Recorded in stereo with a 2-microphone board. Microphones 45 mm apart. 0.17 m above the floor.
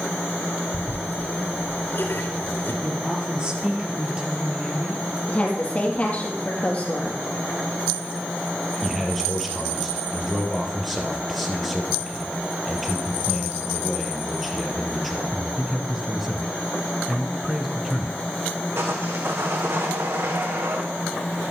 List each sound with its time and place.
0.7 s a toilet flushing: 50° left (ahead or behind), 2.5 m
2.8 s a woman speaking: 20° right (ahead or behind), 3.5 m
5.3 s a woman speaking: 30° left (ahead or behind), 4 m
8.8 s a man speaking: centre (ahead or behind), 3.5 m
15.3 s a man speaking: 10° right (ahead or behind), 1.8 m
18.8 s sawing: 75° right (ahead or behind), 2.5 m